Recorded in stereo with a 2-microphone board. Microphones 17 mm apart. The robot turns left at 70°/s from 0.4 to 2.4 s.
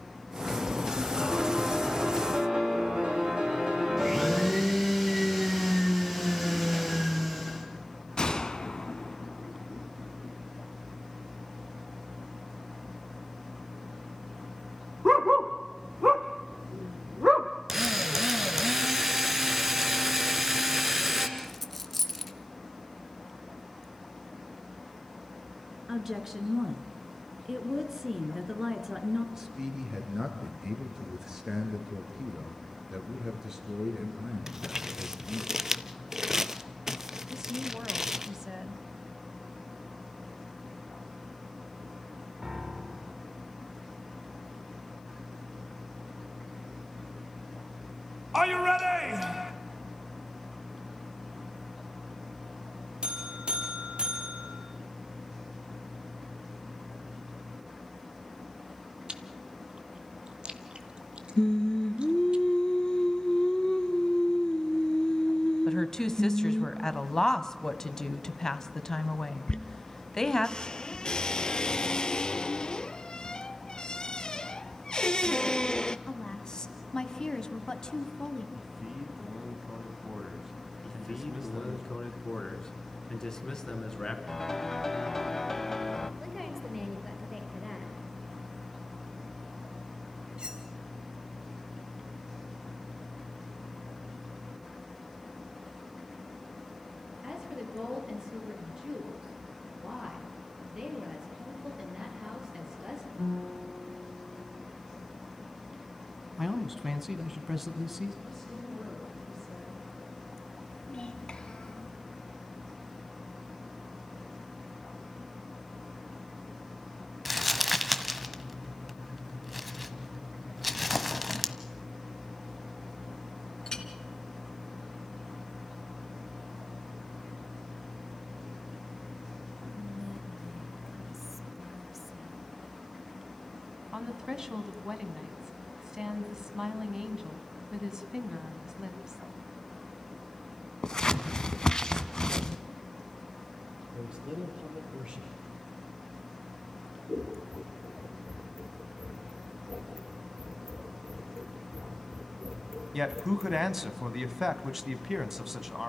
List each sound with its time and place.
1.2 s a piano: straight ahead, 7 m; by 4.5 s 90° right, 7 m
4.0 s a blender: 15° right (ahead or behind), 5 m
8.2 s a gunshot: 45° left (ahead or behind), 1.2 m
15.1 s a dog barking: 35° right (ahead or behind), 2 m
17.7 s a drill: 20° right (ahead or behind), 2.5 m
21.4 s a dropped coin: 10° left (ahead or behind), 1.3 m
25.9 s a woman speaking: 20° right (ahead or behind), 2.5 m
29.3 s a man speaking: 30° right (ahead or behind), 3.5 m
34.5 s crumpling: 25° right (ahead or behind), 0.9 m
37.3 s a woman speaking: 30° right (ahead or behind), 1.2 m
42.4 s a piano: 25° right (ahead or behind), 1.7 m
48.3 s a shout: 10° right (ahead or behind), 1.9 m
53.0 s a buzzer: 80° right, 3.5 m
59.1 s chewing: 70° right (ahead or behind), 1.3 m
61.4 s singing: 50° left (ahead or behind), 1.1 m
65.7 s a woman speaking: 30° left (ahead or behind), 1.3 m
69.5 s a squeak: 55° left (ahead or behind), 0.7 m
76.1 s a woman speaking: 40° left (ahead or behind), 1.5 m
78.5 s a man speaking: 20° right (ahead or behind), 1.9 m
80.8 s a man speaking: 35° left (ahead or behind), 3 m
84.3 s a piano: 20° left (ahead or behind), 1.2 m
86.2 s a woman speaking: centre (ahead or behind), 4.5 m
90.4 s cutlery clinking: 60° right (ahead or behind), 1.8 m
97.2 s a woman speaking: 40° right (ahead or behind), 6 m
103.2 s a guitar: 65° right (ahead or behind), 2.5 m
106.4 s a man speaking: 15° right (ahead or behind), 1.4 m
108.2 s a woman speaking: 10° right (ahead or behind), 8.5 m
110.7 s a child speaking: 55° left (ahead or behind), 3.5 m
117.2 s crumpling: 5° right (ahead or behind), 1.4 m
123.7 s a clink: 40° left (ahead or behind), 1.8 m
129.6 s whispering: 10° right (ahead or behind), 1.0 m
133.9 s a woman speaking: 35° right (ahead or behind), 1.8 m
140.8 s scissors: 40° left (ahead or behind), 1.0 m
143.9 s a man speaking: 65° right (ahead or behind), 5.5 m
147.1 s scissors: 20° right (ahead or behind), 4 m
152.9 s a man speaking: 20° right (ahead or behind), 1.5 m